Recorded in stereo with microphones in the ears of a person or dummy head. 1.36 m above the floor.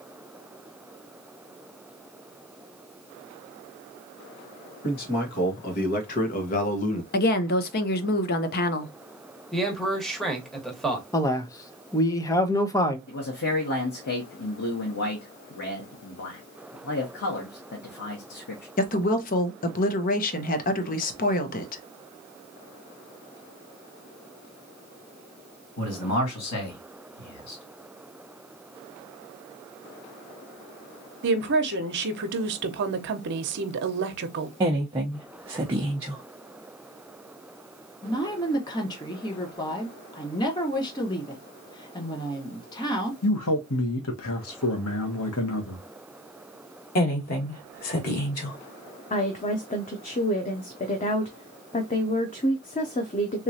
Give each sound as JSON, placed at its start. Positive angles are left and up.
{"t": 4.8, "sound": "a man speaking", "side_deg": 50, "distance_m": 2.0}
{"t": 7.1, "sound": "a woman speaking", "side_deg": 50, "distance_m": 0.7}
{"t": 9.5, "sound": "a man speaking", "side_deg": 0, "distance_m": 1.3}
{"t": 11.1, "sound": "a man speaking", "side_deg": 15, "distance_m": 0.7}
{"t": 13.1, "sound": "a man speaking", "side_deg": 65, "distance_m": 1.2}
{"t": 18.8, "sound": "a woman speaking", "side_deg": 40, "distance_m": 0.9}
{"t": 25.8, "sound": "a man speaking", "side_deg": 80, "distance_m": 3.0}
{"t": 31.2, "sound": "a woman speaking", "side_deg": -60, "distance_m": 0.8}
{"t": 34.6, "sound": "a woman speaking", "side_deg": -15, "distance_m": 0.8}
{"t": 38.0, "sound": "a woman speaking", "side_deg": 20, "distance_m": 1.3}
{"t": 43.2, "sound": "a man speaking", "side_deg": 70, "distance_m": 1.1}
{"t": 47.0, "sound": "a woman speaking", "side_deg": 50, "distance_m": 1.4}
{"t": 49.1, "sound": "a woman speaking", "side_deg": 30, "distance_m": 0.5}